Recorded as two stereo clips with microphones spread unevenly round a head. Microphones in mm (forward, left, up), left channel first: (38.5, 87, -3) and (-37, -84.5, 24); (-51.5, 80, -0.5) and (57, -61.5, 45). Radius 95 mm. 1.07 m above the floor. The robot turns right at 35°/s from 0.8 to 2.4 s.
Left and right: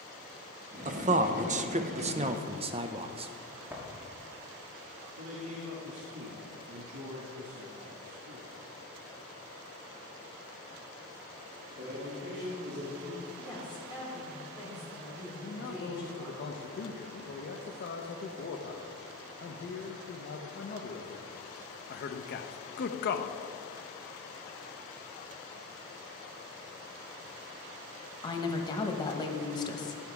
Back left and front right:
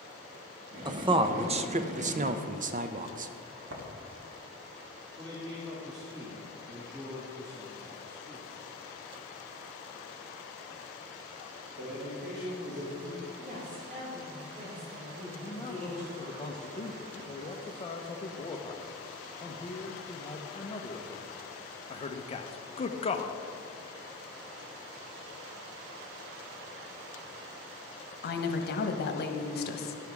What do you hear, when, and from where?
0.8 s a man speaking: 125° right, 0.6 m; by 3.3 s 70° right, 0.6 m
3.7 s writing: 35° right, 1.6 m
5.2 s a man speaking: 125° right, 2 m
11.8 s a man speaking: 60° right, 4 m
13.4 s a woman speaking: straight ahead, 2.5 m
15.4 s a man speaking: 75° left, 0.8 m
21.9 s a man speaking: 80° left, 0.8 m
28.2 s a woman speaking: 130° left, 1.2 m